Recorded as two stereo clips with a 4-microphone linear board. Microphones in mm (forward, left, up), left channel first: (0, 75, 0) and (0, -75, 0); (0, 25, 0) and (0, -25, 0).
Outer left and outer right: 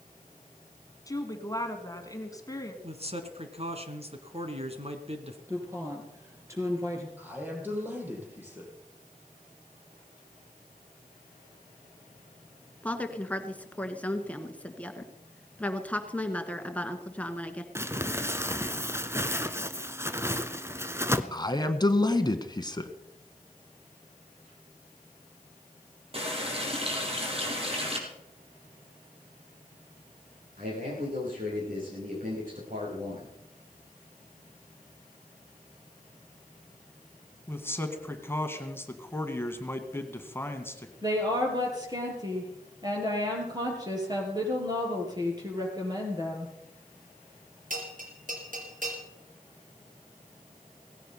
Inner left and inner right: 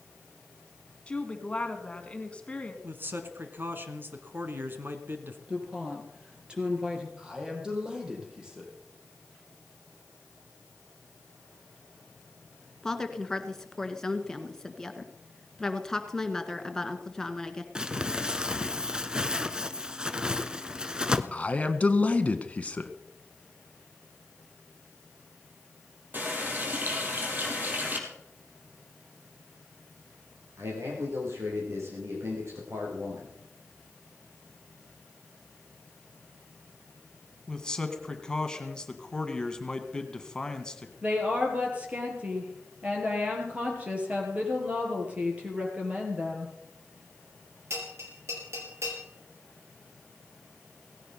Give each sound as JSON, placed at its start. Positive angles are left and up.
{"t": 1.1, "sound": "a woman speaking", "side_deg": 25, "distance_m": 1.9}
{"t": 2.8, "sound": "a man speaking", "side_deg": -45, "distance_m": 1.8}
{"t": 5.5, "sound": "a woman speaking", "side_deg": -20, "distance_m": 4.0}
{"t": 7.2, "sound": "a man speaking", "side_deg": -10, "distance_m": 5.5}
{"t": 12.8, "sound": "a woman speaking", "side_deg": 10, "distance_m": 1.8}
{"t": 17.8, "sound": "crumpling", "side_deg": -15, "distance_m": 0.8}
{"t": 21.3, "sound": "a man speaking", "side_deg": 30, "distance_m": 1.3}
{"t": 26.1, "sound": "a running tap", "side_deg": -40, "distance_m": 3.5}
{"t": 30.6, "sound": "a man speaking", "side_deg": -65, "distance_m": 10.0}
{"t": 37.5, "sound": "a man speaking", "side_deg": 15, "distance_m": 1.9}
{"t": 41.0, "sound": "a woman speaking", "side_deg": -25, "distance_m": 4.5}
{"t": 47.7, "sound": "a bell", "side_deg": -65, "distance_m": 4.5}